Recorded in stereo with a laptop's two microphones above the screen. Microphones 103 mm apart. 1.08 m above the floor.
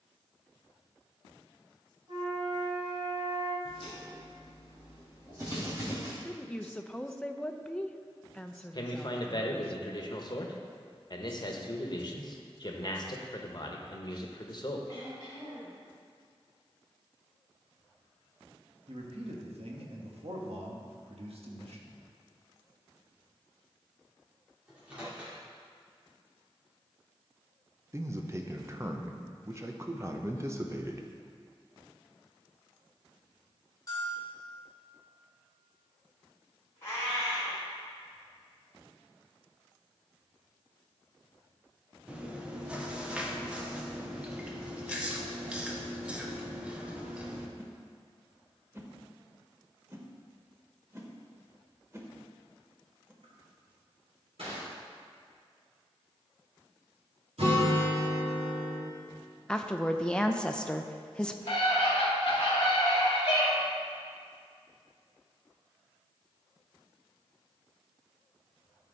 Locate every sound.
2.1 s a flute: 75° right (ahead or behind), 2.5 m
3.6 s footsteps: centre (ahead or behind), 2.5 m; by 6.2 s 30° right (ahead or behind), 3 m
6.2 s a woman speaking: 10° left (ahead or behind), 0.6 m
8.8 s a man speaking: 45° left (ahead or behind), 1.1 m
14.9 s throat clearing: 40° left (ahead or behind), 2.5 m
18.9 s a man speaking: 75° right (ahead or behind), 1.3 m
24.7 s a microwave: 10° right (ahead or behind), 2 m
27.9 s a man speaking: 25° right (ahead or behind), 0.6 m
33.9 s a bell: 40° left (ahead or behind), 2 m
36.8 s a cat meowing: 25° left (ahead or behind), 3 m
42.1 s chewing: 10° right (ahead or behind), 0.7 m
47.6 s a whoosh: 25° right (ahead or behind), 1.1 m
53.2 s crushing: 75° right (ahead or behind), 3.5 m
57.4 s a guitar: 80° right, 2 m
59.5 s a woman speaking: 10° left (ahead or behind), 0.6 m
61.5 s a scream: 65° left (ahead or behind), 2 m